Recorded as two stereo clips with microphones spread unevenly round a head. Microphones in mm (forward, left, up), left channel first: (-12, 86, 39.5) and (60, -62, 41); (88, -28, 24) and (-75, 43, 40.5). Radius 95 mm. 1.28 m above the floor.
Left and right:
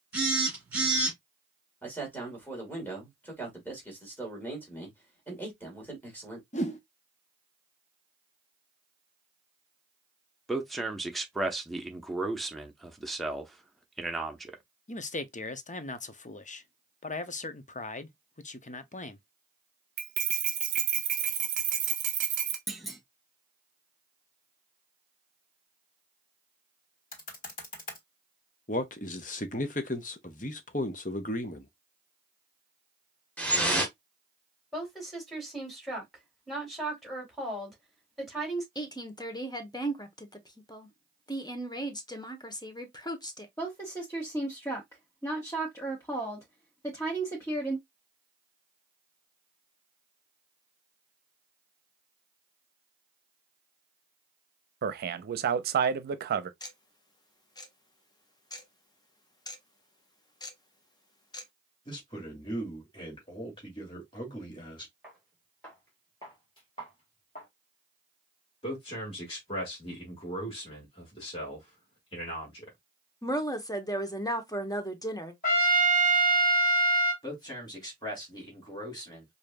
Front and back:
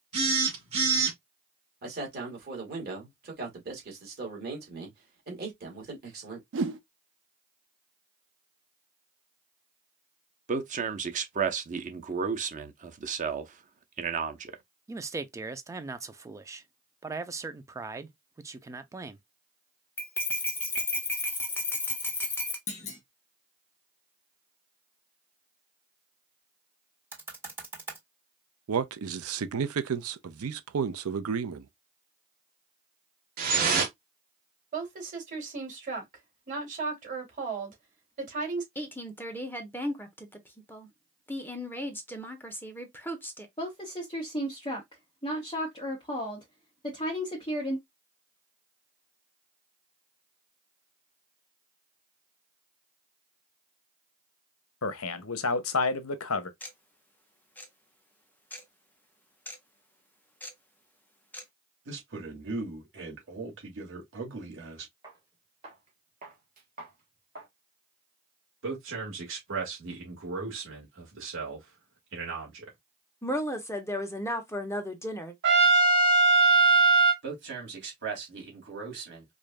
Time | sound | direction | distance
0.1 | a phone buzzing | 145° right | 2.5 m
1.8 | a man speaking | 165° right | 2.5 m
6.5 | a whoosh | 165° left | 0.6 m
10.5 | a man speaking | 155° right | 0.8 m
14.9 | a man speaking | 80° left | 0.6 m
20.0 | cutlery clinking | 105° right | 0.6 m
22.7 | a clunk | 25° left | 1.0 m
27.1 | typing on a keyboard | 80° left | 1.7 m
28.7 | a man speaking | 165° left | 0.5 m
33.4 | dripping | 160° right | 1.3 m
34.7 | a woman speaking | 155° right | 2.5 m
38.8 | a woman speaking | 55° left | 1.0 m
43.6 | a woman speaking | 45° left | 1.2 m
54.8 | a man speaking | 35° right | 0.6 m
56.6 | ticking | 60° left | 0.6 m
61.9 | a man speaking | straight behind | 2 m
65.0 | footsteps | 150° right | 1.6 m
68.6 | a man speaking | straight behind | 1.7 m
73.2 | a woman speaking | 50° left | 1.0 m
75.4 | a trumpet | 160° left | 1.7 m
77.2 | a man speaking | 175° right | 2.5 m